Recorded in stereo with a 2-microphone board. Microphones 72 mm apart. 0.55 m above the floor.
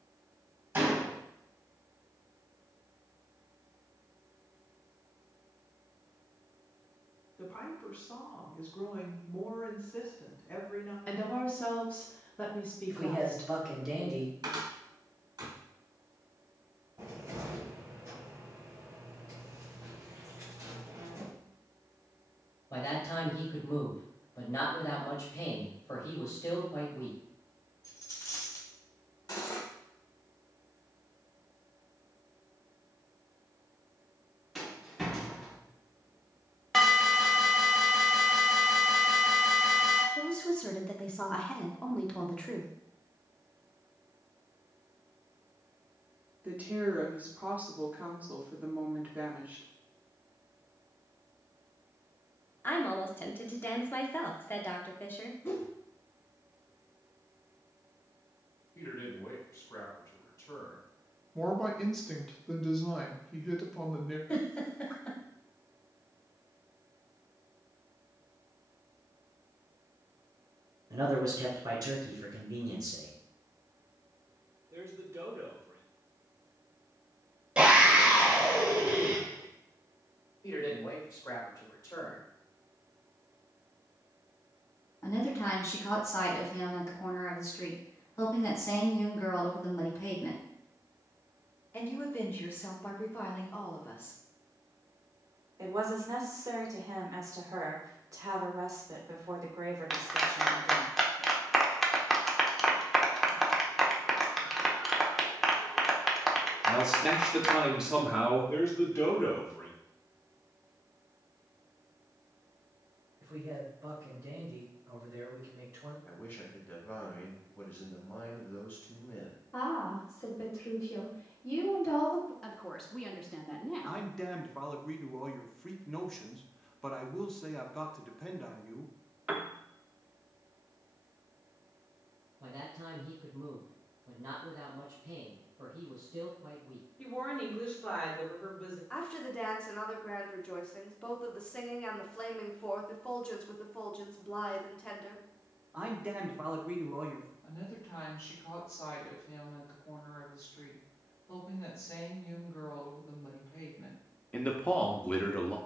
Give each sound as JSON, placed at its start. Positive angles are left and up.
{"t": 0.7, "sound": "a door slam", "side_deg": -25, "distance_m": 2.0}
{"t": 7.4, "sound": "a woman speaking", "side_deg": 25, "distance_m": 1.7}
{"t": 11.1, "sound": "a woman speaking", "side_deg": 20, "distance_m": 0.9}
{"t": 12.9, "sound": "a man speaking", "side_deg": -5, "distance_m": 1.4}
{"t": 14.4, "sound": "a cupboard door", "side_deg": -85, "distance_m": 1.4}
{"t": 17.0, "sound": "a cupboard door", "side_deg": -50, "distance_m": 2.5}
{"t": 22.7, "sound": "a man speaking", "side_deg": 50, "distance_m": 2.5}
{"t": 27.8, "sound": "a dropped coin", "side_deg": 50, "distance_m": 1.9}
{"t": 29.3, "sound": "cutlery clinking", "side_deg": 60, "distance_m": 1.1}
{"t": 34.5, "sound": "a rattle", "side_deg": 0, "distance_m": 1.3}
{"t": 36.7, "sound": "an alarm", "side_deg": 5, "distance_m": 0.8}
{"t": 40.1, "sound": "a woman speaking", "side_deg": 15, "distance_m": 0.8}
{"t": 46.4, "sound": "a woman speaking", "side_deg": -25, "distance_m": 0.9}
{"t": 52.6, "sound": "a woman speaking", "side_deg": 30, "distance_m": 0.8}
{"t": 55.4, "sound": "a whoosh", "side_deg": 30, "distance_m": 0.7}
{"t": 58.7, "sound": "a man speaking", "side_deg": 55, "distance_m": 2.5}
{"t": 61.4, "sound": "a woman speaking", "side_deg": 5, "distance_m": 0.7}
{"t": 64.3, "sound": "a giggle", "side_deg": 20, "distance_m": 1.1}
{"t": 70.9, "sound": "a man speaking", "side_deg": -65, "distance_m": 2.0}
{"t": 74.7, "sound": "a man speaking", "side_deg": -40, "distance_m": 1.4}
{"t": 77.6, "sound": "a scream", "side_deg": -15, "distance_m": 1.3}
{"t": 80.4, "sound": "a man speaking", "side_deg": 55, "distance_m": 2.0}
{"t": 85.0, "sound": "a woman speaking", "side_deg": 50, "distance_m": 2.0}
{"t": 91.7, "sound": "a woman speaking", "side_deg": 30, "distance_m": 1.1}
{"t": 95.6, "sound": "a woman speaking", "side_deg": -55, "distance_m": 1.5}
{"t": 99.9, "sound": "a clap", "side_deg": 5, "distance_m": 0.7}
{"t": 106.6, "sound": "a man speaking", "side_deg": -10, "distance_m": 1.0}
{"t": 108.5, "sound": "a man speaking", "side_deg": 45, "distance_m": 1.4}
{"t": 113.2, "sound": "a man speaking", "side_deg": -50, "distance_m": 2.0}
{"t": 116.0, "sound": "a man speaking", "side_deg": 35, "distance_m": 1.7}
{"t": 119.5, "sound": "a woman speaking", "side_deg": 45, "distance_m": 1.7}
{"t": 122.4, "sound": "a woman speaking", "side_deg": 5, "distance_m": 0.6}
{"t": 123.8, "sound": "a man speaking", "side_deg": 5, "distance_m": 0.6}
{"t": 129.3, "sound": "a piano", "side_deg": -20, "distance_m": 0.6}
{"t": 132.4, "sound": "a man speaking", "side_deg": -65, "distance_m": 2.5}
{"t": 137.0, "sound": "a woman speaking", "side_deg": 20, "distance_m": 1.6}
{"t": 138.9, "sound": "a woman speaking", "side_deg": 15, "distance_m": 0.8}
{"t": 145.7, "sound": "a man speaking", "side_deg": -20, "distance_m": 0.8}
{"t": 147.4, "sound": "a woman speaking", "side_deg": 55, "distance_m": 1.5}
{"t": 154.3, "sound": "a man speaking", "side_deg": 15, "distance_m": 0.7}